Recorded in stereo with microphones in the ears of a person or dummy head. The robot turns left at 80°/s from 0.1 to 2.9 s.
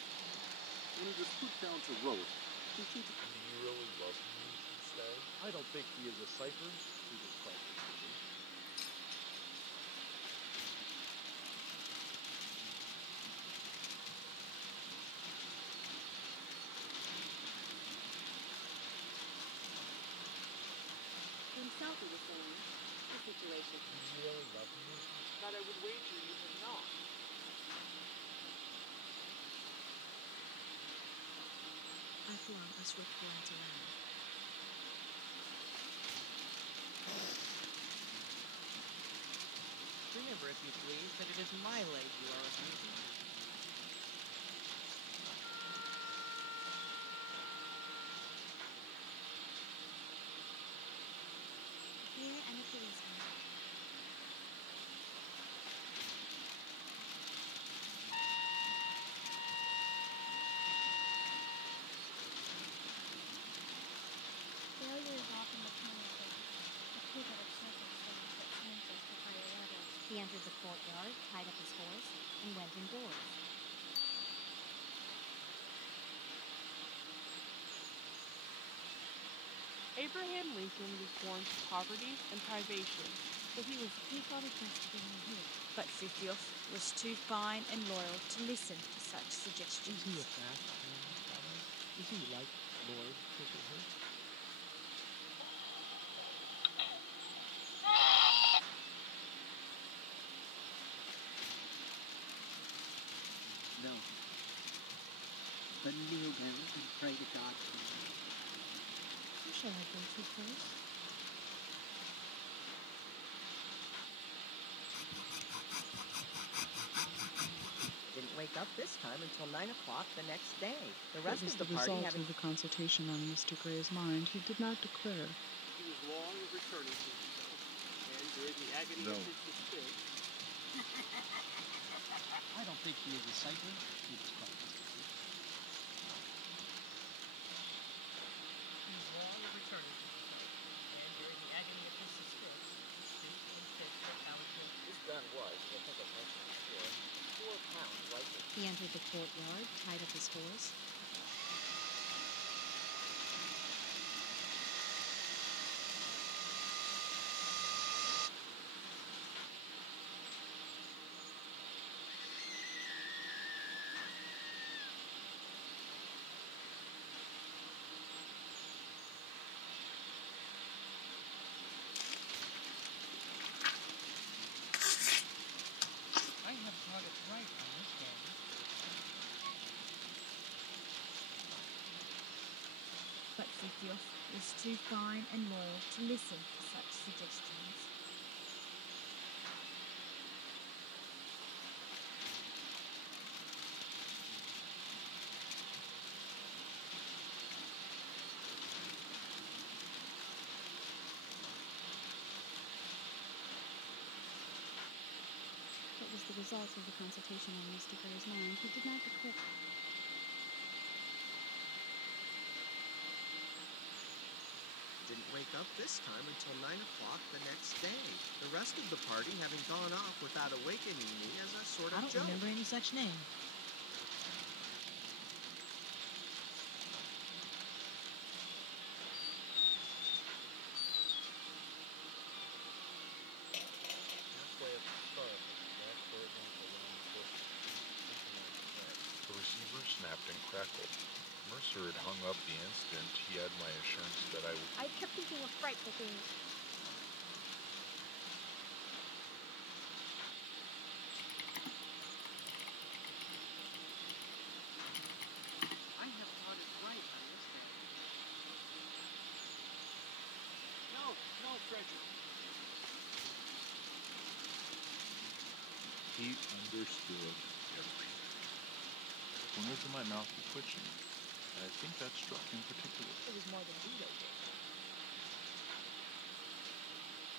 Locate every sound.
1.0 s a man speaking: 60° right; by 3.1 s 145° left
3.2 s a man speaking: 45° right (ahead or behind)
5.4 s a man speaking: 15° right (ahead or behind)
8.7 s keys jangling: 55° left (ahead or behind)
21.6 s a woman speaking: 85° right
23.9 s a man speaking: 60° right (ahead or behind)
25.4 s a woman speaking: 10° left (ahead or behind)
32.3 s a woman speaking: 60° left (ahead or behind)
37.1 s a gunshot: 35° left (ahead or behind)
40.1 s a man speaking: 80° right
45.4 s a trumpet: 85° left
52.0 s a woman speaking: 60° left (ahead or behind)
58.1 s a trumpet: 40° left (ahead or behind)
64.8 s a woman speaking: 40° left (ahead or behind)
70.1 s a woman speaking: 5° left (ahead or behind)
74.0 s a bicycle bell: 70° left (ahead or behind)
80.0 s a woman speaking: centre (ahead or behind)
84.1 s a woman speaking: 35° left (ahead or behind)
85.8 s a woman speaking: centre (ahead or behind)
89.8 s a man speaking: 20° right (ahead or behind)
95.4 s a baby crying: 60° left (ahead or behind)
103.8 s a man speaking: 90° left
109.5 s a woman speaking: 40° right (ahead or behind)
114.9 s sawing: 60° left (ahead or behind)
118.1 s a man speaking: 15° left (ahead or behind)
121.3 s a woman speaking: 10° left (ahead or behind)
125.8 s a man speaking: 15° left (ahead or behind)
129.0 s a man speaking: 15° right (ahead or behind)
130.7 s laughter: 55° left (ahead or behind)
132.5 s a man speaking: 25° right (ahead or behind)
138.9 s a man speaking: 75° left (ahead or behind)
144.9 s a man speaking: 25° right (ahead or behind)
148.6 s a woman speaking: 35° left (ahead or behind)
151.1 s a hair dryer: 55° right (ahead or behind)
162.1 s a scream: 70° left (ahead or behind)
171.9 s chewing: 55° left (ahead or behind)
176.4 s a man speaking: 45° left (ahead or behind)
179.4 s a violin: 60° right (ahead or behind)
183.4 s a woman speaking: 60° right (ahead or behind)
206.0 s a woman speaking: 45° left (ahead or behind)
208.3 s a flute: 30° left (ahead or behind)
215.0 s a man speaking: 65° left (ahead or behind)
221.9 s a man speaking: 70° left (ahead or behind)
228.8 s a squeak: 45° left (ahead or behind)
234.3 s a man speaking: 70° right (ahead or behind)
239.3 s a man speaking: 10° left (ahead or behind)
244.8 s a woman speaking: 10° left (ahead or behind)
251.2 s typing on a keyboard: 55° left (ahead or behind)
256.0 s a man speaking: 80° left
260.9 s a man speaking: 75° right (ahead or behind)
266.2 s a man speaking: 45° left (ahead or behind)
269.5 s a man speaking: centre (ahead or behind)
273.3 s a woman speaking: 55° right (ahead or behind)